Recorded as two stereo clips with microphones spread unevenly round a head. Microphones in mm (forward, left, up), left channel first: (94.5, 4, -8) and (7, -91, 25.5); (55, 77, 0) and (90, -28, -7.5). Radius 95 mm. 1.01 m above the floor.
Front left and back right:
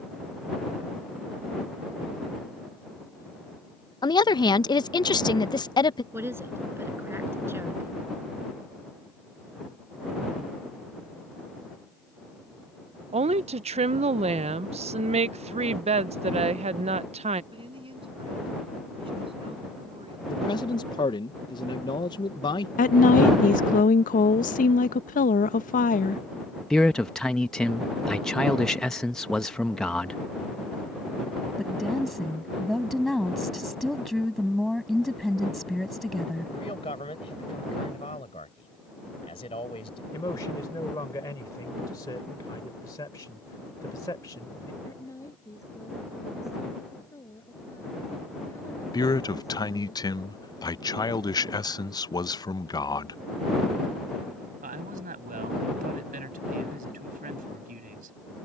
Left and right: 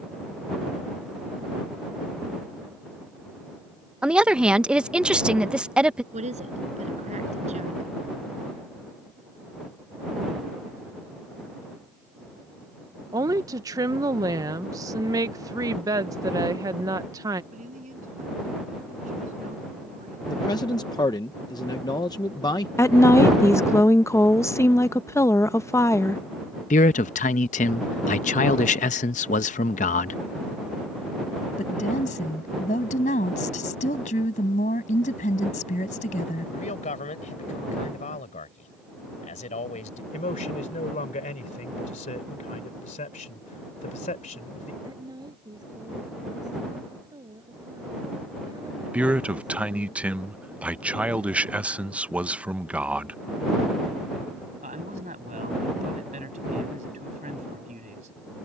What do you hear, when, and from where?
4.0 s a woman speaking: 5° left
6.1 s a woman speaking: 60° right
13.1 s a woman speaking: 105° right
17.5 s a woman speaking: 85° right
20.3 s a man speaking: 65° left
22.8 s a woman speaking: 40° left
26.7 s a man speaking: 130° left
31.6 s a woman speaking: 140° left
36.5 s a man speaking: 110° left
40.1 s a man speaking: 120° left
44.9 s a woman speaking: 20° right
48.9 s a man speaking: straight ahead
54.6 s a man speaking: 125° right